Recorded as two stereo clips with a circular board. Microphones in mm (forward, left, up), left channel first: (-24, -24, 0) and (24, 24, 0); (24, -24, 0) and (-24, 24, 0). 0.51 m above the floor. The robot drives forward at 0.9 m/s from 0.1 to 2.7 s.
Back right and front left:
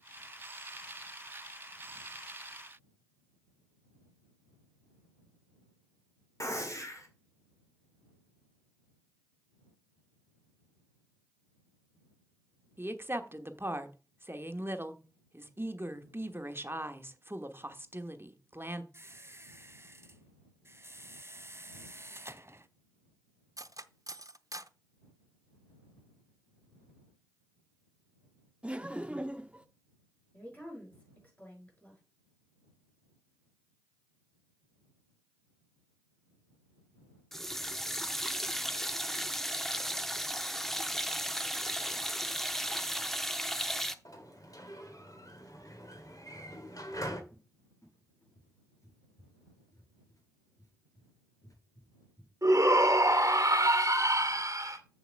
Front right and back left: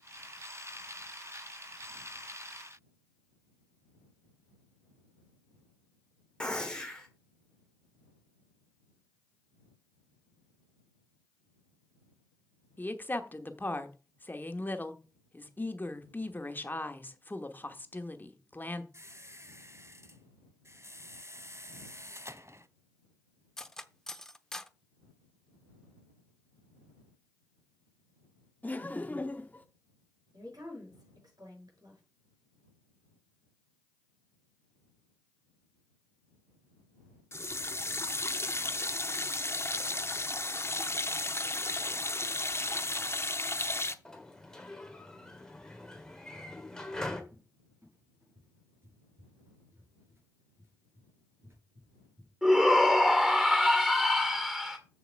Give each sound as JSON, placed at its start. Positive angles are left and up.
{"t": 6.4, "sound": "a gunshot", "azimuth_deg": -120, "distance_m": 2.0}
{"t": 12.8, "sound": "a woman speaking", "azimuth_deg": 5, "distance_m": 1.0}
{"t": 18.9, "sound": "a squeak", "azimuth_deg": 90, "distance_m": 0.6}
{"t": 23.6, "sound": "cutlery clinking", "azimuth_deg": 35, "distance_m": 0.6}
{"t": 28.6, "sound": "laughter", "azimuth_deg": -10, "distance_m": 0.7}
{"t": 30.3, "sound": "a woman speaking", "azimuth_deg": 160, "distance_m": 6.0}
{"t": 37.3, "sound": "a running tap", "azimuth_deg": -55, "distance_m": 0.7}
{"t": 44.0, "sound": "a sliding door", "azimuth_deg": -125, "distance_m": 1.6}
{"t": 47.3, "sound": "a cupboard door", "azimuth_deg": -175, "distance_m": 4.0}
{"t": 52.4, "sound": "a shout", "azimuth_deg": 55, "distance_m": 2.0}